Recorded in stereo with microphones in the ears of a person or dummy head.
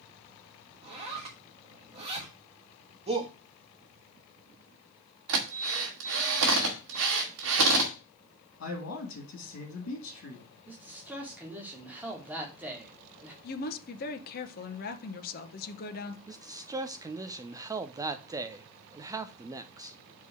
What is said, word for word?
어? I wanted to save the beech tree. This distressed condition held that day. You must be very careful in wrapping yourself as you go down. This distressed condition held that day and half the next.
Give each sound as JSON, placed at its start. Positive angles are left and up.
{"t": 0.8, "sound": "a zipper", "side_deg": -35, "distance_m": 2.5}
{"t": 3.1, "sound": "a shout", "side_deg": -30, "distance_m": 1.4}
{"t": 5.3, "sound": "a drill", "side_deg": -75, "distance_m": 1.9}
{"t": 8.6, "sound": "a man speaking", "side_deg": 75, "distance_m": 2.5}
{"t": 10.7, "sound": "a man speaking", "side_deg": -10, "distance_m": 2.0}
{"t": 13.4, "sound": "a woman speaking", "side_deg": 50, "distance_m": 1.1}
{"t": 16.3, "sound": "a man speaking", "side_deg": -20, "distance_m": 0.7}